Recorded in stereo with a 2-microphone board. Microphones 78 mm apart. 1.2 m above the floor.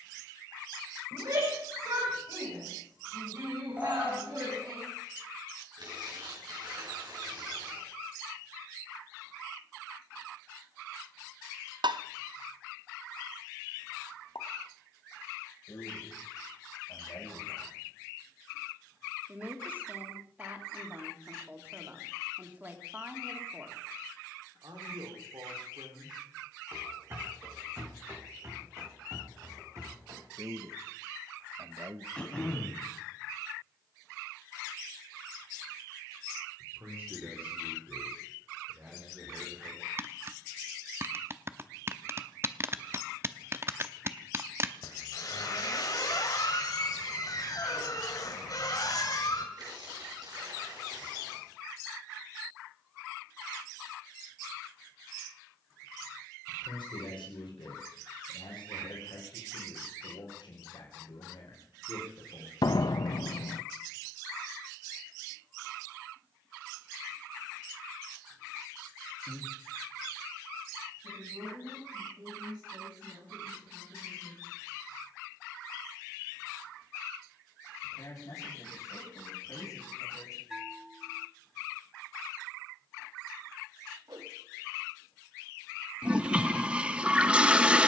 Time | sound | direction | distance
1.1 | a shout | 60° right (ahead or behind) | 6 m
3.8 | a bird | 15° right (ahead or behind) | 5.5 m
5.8 | tearing paper | 65° right (ahead or behind) | 8.5 m
11.8 | tapping | 70° right (ahead or behind) | 0.7 m
14.3 | a pop | 70° left (ahead or behind) | 1.5 m
15.7 | a man speaking | 45° left (ahead or behind) | 7.5 m
19.3 | a woman speaking | 25° right (ahead or behind) | 2.5 m
24.6 | a man speaking | 70° right (ahead or behind) | 3.5 m
26.7 | running footsteps | 25° right (ahead or behind) | 5 m
30.4 | a man speaking | 35° right (ahead or behind) | 1.1 m
32.1 | throat clearing | 10° left (ahead or behind) | 3 m
36.6 | a man speaking | 30° right (ahead or behind) | 4 m
40.0 | tapping | 30° right (ahead or behind) | 0.7 m
44.8 | a squeak | 55° left (ahead or behind) | 2.5 m
49.6 | tearing paper | 65° right (ahead or behind) | 10 m
56.5 | a man speaking | 90° left | 4 m
62.6 | a door slam | 60° left (ahead or behind) | 0.7 m
69.3 | breathing | 30° right (ahead or behind) | 2.5 m
71.0 | a woman speaking | 75° right (ahead or behind) | 8 m
77.8 | a man speaking | 40° left (ahead or behind) | 8 m
80.5 | a bell | 5° right (ahead or behind) | 0.5 m
84.1 | a whoosh | 60° right (ahead or behind) | 1.3 m
86.0 | a toilet flushing | 15° right (ahead or behind) | 0.6 m